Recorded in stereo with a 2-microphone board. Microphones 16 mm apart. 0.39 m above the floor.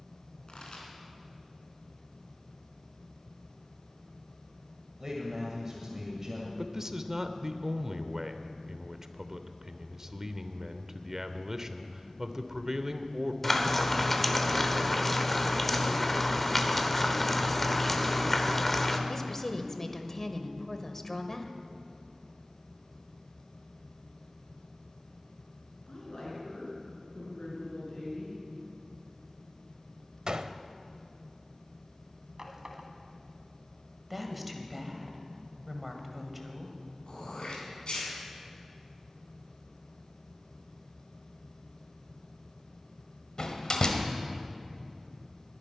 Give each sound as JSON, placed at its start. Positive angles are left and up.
{"t": 0.5, "sound": "a pop", "side_deg": 70, "distance_m": 3.0}
{"t": 5.0, "sound": "a man speaking", "side_deg": -30, "distance_m": 2.0}
{"t": 6.6, "sound": "a man speaking", "side_deg": -30, "distance_m": 0.8}
{"t": 13.4, "sound": "frying", "side_deg": 15, "distance_m": 1.1}
{"t": 19.1, "sound": "a woman speaking", "side_deg": 25, "distance_m": 1.2}
{"t": 25.9, "sound": "a woman speaking", "side_deg": 50, "distance_m": 5.0}
{"t": 30.3, "sound": "a gunshot", "side_deg": -55, "distance_m": 0.6}
{"t": 32.4, "sound": "a running tap", "side_deg": -35, "distance_m": 1.7}
{"t": 34.1, "sound": "a woman speaking", "side_deg": -5, "distance_m": 1.9}
{"t": 37.1, "sound": "throat clearing", "side_deg": 70, "distance_m": 4.0}
{"t": 43.4, "sound": "a door slam", "side_deg": 50, "distance_m": 1.6}